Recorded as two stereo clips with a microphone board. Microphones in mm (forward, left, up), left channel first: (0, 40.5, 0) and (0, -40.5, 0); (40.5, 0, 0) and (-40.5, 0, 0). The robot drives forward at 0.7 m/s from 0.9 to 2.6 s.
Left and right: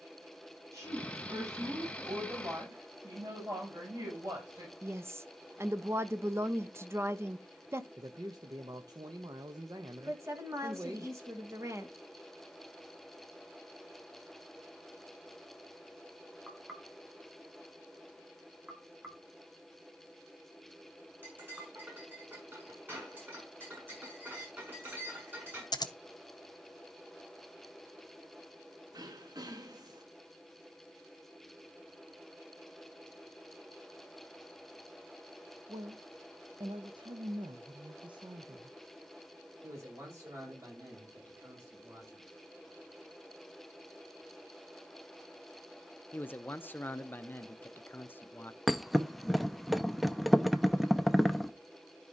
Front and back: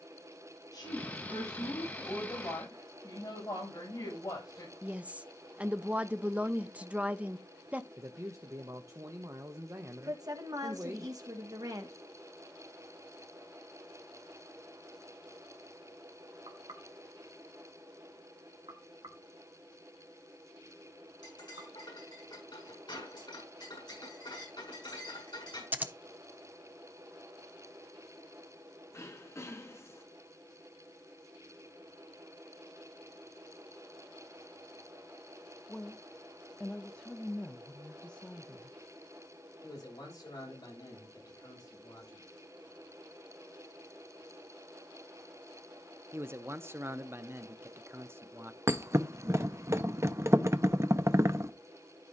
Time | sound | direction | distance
0.7 | a woman speaking | 35° right | 7.5 m
4.8 | a woman speaking | 115° right | 0.6 m
8.0 | a man speaking | 130° right | 0.8 m
10.1 | a woman speaking | 140° right | 1.7 m
16.5 | knocking | 165° right | 1.9 m
21.2 | cutlery clinking | 25° right | 6.5 m
25.7 | scissors | 115° left | 0.6 m
28.9 | throat clearing | 55° right | 1.3 m
35.7 | a woman speaking | 80° right | 0.6 m
39.6 | a man speaking | 35° right | 6 m
46.1 | a man speaking | 140° left | 0.6 m
48.7 | a thud | straight behind | 0.5 m